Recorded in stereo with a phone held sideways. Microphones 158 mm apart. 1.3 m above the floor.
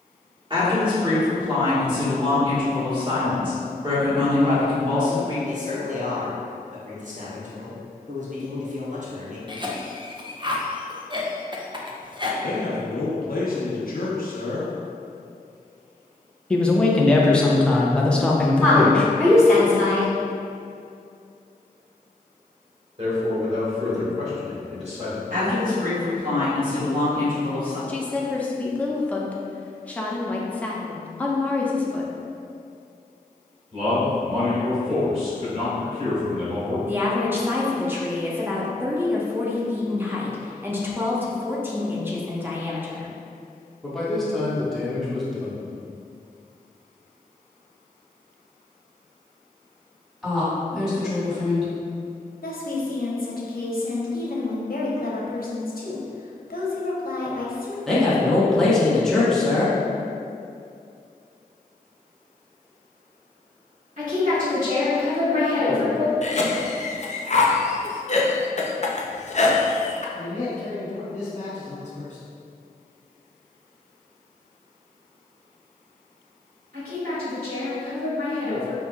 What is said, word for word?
After this brief reply ensued a long interval of silence, broken only by the convulsive beat. They certainly are, agreed the staff internal, who was beginning to feel much better able. They have no place in the church, sir. He was awakened after some time by the stopping of the coach. Are you satisfied? Therefore, without further questioning, they decided. After this brief reply ensued a long interval of silence. She set her sweet little foot, shod in white satin, on Marius' foot. Love, money, or force could not procure from them all. The average size of the tree is about thirty or forty feet in height and twelve to fourteen inches in diameter. But by this time, the damage was done. Ah, there's the trouble, friend. Thus we see in such a case, and even with very clever persons too, those who reply by simply... They have no place in the church, sir. I came back to the chair and covered my head over. My head carrying toward this match is on its mercy. I came back to the chair and covered my head over.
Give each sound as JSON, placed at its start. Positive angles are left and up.
{"t": 0.5, "sound": "a woman speaking", "side_deg": -30, "distance_m": 1.4}
{"t": 5.5, "sound": "a man speaking", "side_deg": -55, "distance_m": 0.8}
{"t": 9.5, "sound": "a cough", "side_deg": -30, "distance_m": 0.6}
{"t": 12.4, "sound": "a man speaking", "side_deg": 65, "distance_m": 0.9}
{"t": 16.5, "sound": "a man speaking", "side_deg": 5, "distance_m": 0.6}
{"t": 18.6, "sound": "a woman speaking", "side_deg": -10, "distance_m": 1.7}
{"t": 23.0, "sound": "a man speaking", "side_deg": -45, "distance_m": 1.7}
{"t": 25.3, "sound": "a woman speaking", "side_deg": -65, "distance_m": 1.7}
{"t": 27.9, "sound": "a woman speaking", "side_deg": 10, "distance_m": 0.6}
{"t": 33.7, "sound": "a man speaking", "side_deg": -40, "distance_m": 1.8}
{"t": 36.9, "sound": "a woman speaking", "side_deg": -15, "distance_m": 0.7}
{"t": 43.8, "sound": "a man speaking", "side_deg": 0, "distance_m": 0.7}
{"t": 50.2, "sound": "a woman speaking", "side_deg": -5, "distance_m": 2.0}
{"t": 52.4, "sound": "a woman speaking", "side_deg": 70, "distance_m": 0.8}
{"t": 57.9, "sound": "a man speaking", "side_deg": 5, "distance_m": 1.0}
{"t": 64.0, "sound": "a woman speaking", "side_deg": -60, "distance_m": 1.4}
{"t": 66.2, "sound": "a cough", "side_deg": 50, "distance_m": 0.6}
{"t": 70.2, "sound": "a man speaking", "side_deg": 45, "distance_m": 1.0}
{"t": 76.7, "sound": "a woman speaking", "side_deg": -80, "distance_m": 1.9}